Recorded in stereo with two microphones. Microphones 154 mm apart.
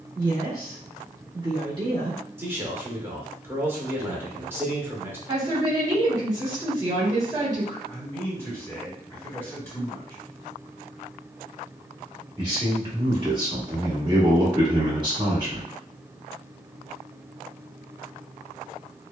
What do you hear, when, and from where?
0.1 s a woman speaking: 30° right (ahead or behind), 0.9 m
2.4 s a man speaking: 15° right (ahead or behind), 0.8 m
5.3 s a woman speaking: 25° right (ahead or behind), 1.3 m
7.9 s a man speaking: 15° left (ahead or behind), 1.6 m
12.4 s a man speaking: 30° right (ahead or behind), 1.3 m